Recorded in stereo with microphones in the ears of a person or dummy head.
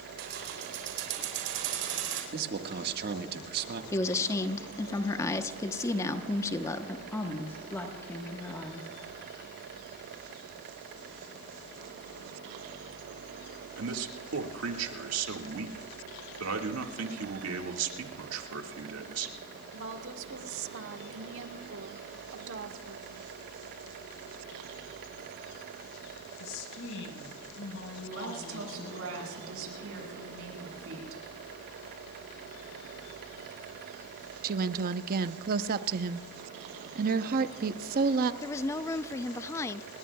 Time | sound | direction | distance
0.2 | keys jangling | 70° right (ahead or behind) | 4 m
2.3 | a man speaking | 55° right (ahead or behind) | 1.7 m
3.9 | a woman speaking | 15° left (ahead or behind) | 1.0 m
6.9 | a woman speaking | 10° left (ahead or behind) | 1.4 m
13.8 | a man speaking | 90° right | 1.9 m
19.7 | a woman speaking | 75° right (ahead or behind) | 1.5 m
26.4 | a woman speaking | 80° left | 5 m
28.0 | a woman speaking | 80° right | 6.5 m
34.4 | a woman speaking | 50° right (ahead or behind) | 0.8 m
38.4 | a woman speaking | 15° left (ahead or behind) | 0.5 m